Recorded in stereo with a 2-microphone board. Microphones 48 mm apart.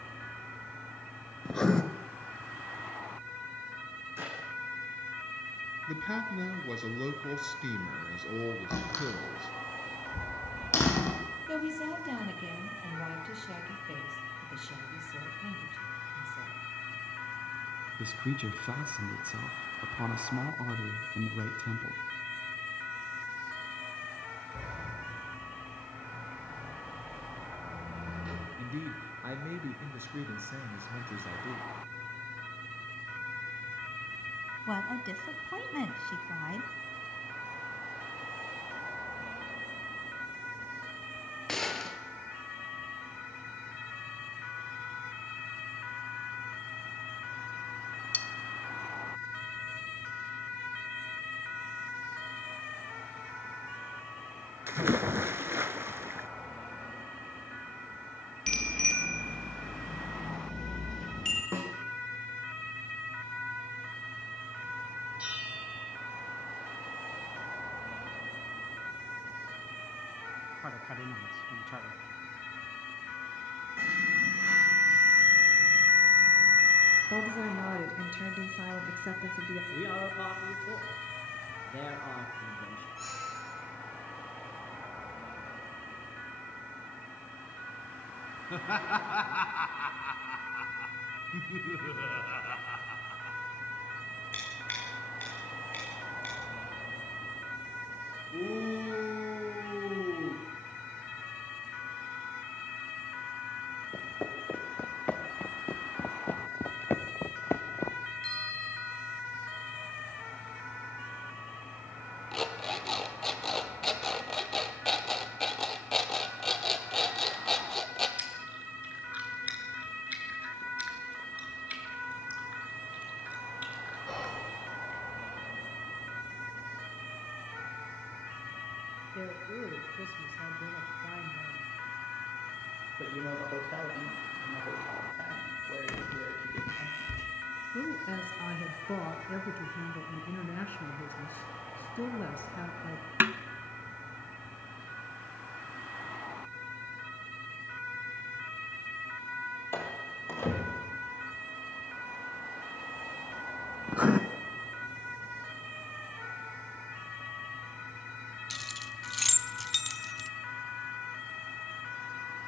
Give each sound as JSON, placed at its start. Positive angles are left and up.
{"t": 1.4, "sound": "writing", "side_deg": 15, "distance_m": 1.8}
{"t": 4.2, "sound": "a clap", "side_deg": -60, "distance_m": 10.0}
{"t": 5.9, "sound": "a man speaking", "side_deg": -15, "distance_m": 2.5}
{"t": 8.7, "sound": "a door slam", "side_deg": 80, "distance_m": 4.5}
{"t": 11.5, "sound": "a woman speaking", "side_deg": -10, "distance_m": 5.5}
{"t": 18.0, "sound": "a man speaking", "side_deg": -30, "distance_m": 1.3}
{"t": 24.6, "sound": "a sliding door", "side_deg": -25, "distance_m": 5.5}
{"t": 28.6, "sound": "a man speaking", "side_deg": -60, "distance_m": 2.0}
{"t": 34.7, "sound": "a woman speaking", "side_deg": 20, "distance_m": 1.2}
{"t": 41.5, "sound": "a gunshot", "side_deg": 10, "distance_m": 1.9}
{"t": 48.1, "sound": "cutlery clinking", "side_deg": 40, "distance_m": 0.7}
{"t": 54.7, "sound": "a splash", "side_deg": -60, "distance_m": 0.7}
{"t": 58.5, "sound": "a bicycle bell", "side_deg": 10, "distance_m": 3.0}
{"t": 61.5, "sound": "a snare drum", "side_deg": -85, "distance_m": 4.0}
{"t": 65.2, "sound": "a bell", "side_deg": -30, "distance_m": 8.0}
{"t": 70.6, "sound": "a man speaking", "side_deg": -5, "distance_m": 1.2}
{"t": 73.8, "sound": "an alarm", "side_deg": -60, "distance_m": 7.0}
{"t": 77.1, "sound": "a woman speaking", "side_deg": -40, "distance_m": 2.5}
{"t": 79.7, "sound": "a man speaking", "side_deg": 40, "distance_m": 2.5}
{"t": 83.0, "sound": "a squeak", "side_deg": 0, "distance_m": 5.0}
{"t": 88.5, "sound": "laughter", "side_deg": 35, "distance_m": 1.8}
{"t": 94.3, "sound": "scissors", "side_deg": 45, "distance_m": 8.0}
{"t": 98.3, "sound": "a shout", "side_deg": 40, "distance_m": 4.5}
{"t": 103.9, "sound": "footsteps", "side_deg": 25, "distance_m": 2.5}
{"t": 108.2, "sound": "a bell", "side_deg": 20, "distance_m": 5.5}
{"t": 112.3, "sound": "an alarm clock", "side_deg": 10, "distance_m": 1.9}
{"t": 118.2, "sound": "chewing", "side_deg": -35, "distance_m": 3.0}
{"t": 124.1, "sound": "whispering", "side_deg": 10, "distance_m": 6.5}
{"t": 129.1, "sound": "a woman speaking", "side_deg": 50, "distance_m": 3.0}
{"t": 133.0, "sound": "a man speaking", "side_deg": -45, "distance_m": 6.5}
{"t": 135.9, "sound": "footsteps", "side_deg": 70, "distance_m": 0.6}
{"t": 137.7, "sound": "a woman speaking", "side_deg": 40, "distance_m": 2.5}
{"t": 143.2, "sound": "a snare drum", "side_deg": -50, "distance_m": 0.7}
{"t": 149.7, "sound": "a door slam", "side_deg": 60, "distance_m": 3.5}
{"t": 153.9, "sound": "writing", "side_deg": -35, "distance_m": 1.5}
{"t": 158.5, "sound": "keys jangling", "side_deg": 0, "distance_m": 0.8}